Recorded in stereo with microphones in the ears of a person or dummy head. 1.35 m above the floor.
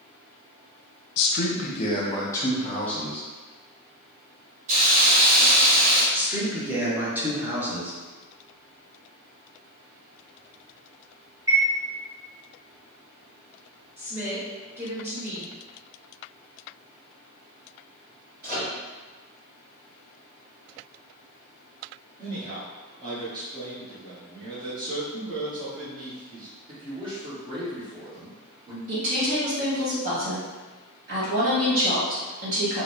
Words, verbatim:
The street began by two houses. The street began by two houses. Smith, give him to me. Anyhow, I've explained to Vladimir that certain birds are beneath his... If you wish for gravy for them... When... Eat two tablespoonfuls of butter, add one onion chopped and two cups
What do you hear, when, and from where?
1.2 s a man speaking: 65° left (ahead or behind), 0.7 m; by 3.2 s 10° left (ahead or behind), 1.7 m
4.7 s a hiss: 40° right (ahead or behind), 1.4 m
6.1 s a man speaking: 10° right (ahead or behind), 1.2 m
11.5 s a chime: 25° right (ahead or behind), 1.4 m
14.0 s a woman speaking: 10° right (ahead or behind), 1.6 m
18.4 s a microwave: 45° right (ahead or behind), 2.0 m
22.2 s a man speaking: 25° right (ahead or behind), 1.3 m
26.7 s a man speaking: 25° right (ahead or behind), 1.8 m
28.9 s a woman speaking: 45° right (ahead or behind), 1.9 m